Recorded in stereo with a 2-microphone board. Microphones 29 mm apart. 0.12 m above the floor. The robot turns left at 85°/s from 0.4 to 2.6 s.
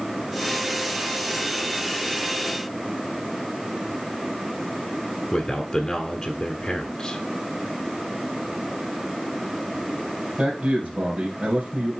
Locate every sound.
5.3 s a man speaking: 15° left (ahead or behind), 1.4 m
10.4 s a man speaking: 50° right (ahead or behind), 3.5 m